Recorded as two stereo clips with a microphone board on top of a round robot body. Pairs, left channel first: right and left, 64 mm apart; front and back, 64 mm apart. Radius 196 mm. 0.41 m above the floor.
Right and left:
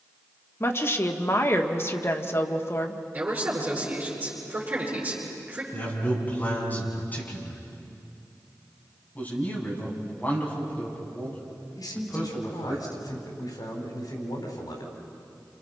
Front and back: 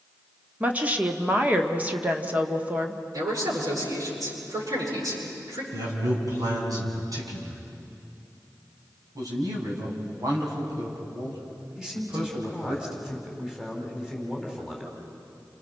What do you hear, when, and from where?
0.6 s a woman speaking: 125° right, 1.7 m
3.1 s a man speaking: 155° left, 8.5 m
5.7 s a man speaking: 155° right, 6 m
9.2 s a man speaking: 155° right, 5 m
11.8 s a man speaking: 100° right, 4.5 m